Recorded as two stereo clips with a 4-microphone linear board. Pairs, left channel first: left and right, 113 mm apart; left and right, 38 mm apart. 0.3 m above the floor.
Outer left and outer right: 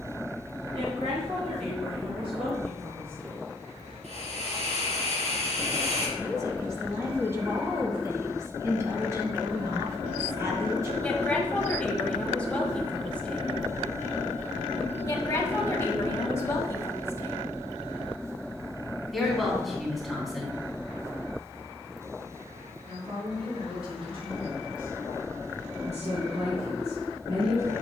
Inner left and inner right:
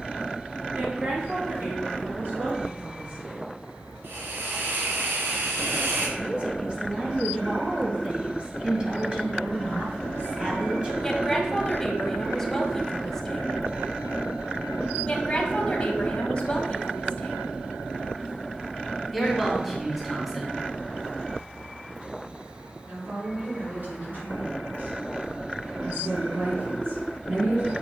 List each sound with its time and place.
0.7 s a woman speaking: 55° right (ahead or behind), 2 m
4.0 s a hiss: 75° right (ahead or behind), 2.5 m
6.2 s a woman speaking: 25° right (ahead or behind), 2 m
11.0 s a woman speaking: 10° left (ahead or behind), 1.6 m
15.1 s a woman speaking: 25° left (ahead or behind), 1.8 m
19.1 s a woman speaking: centre (ahead or behind), 2.5 m
22.9 s a woman speaking: 55° right (ahead or behind), 4 m
25.8 s a woman speaking: 75° right (ahead or behind), 4.5 m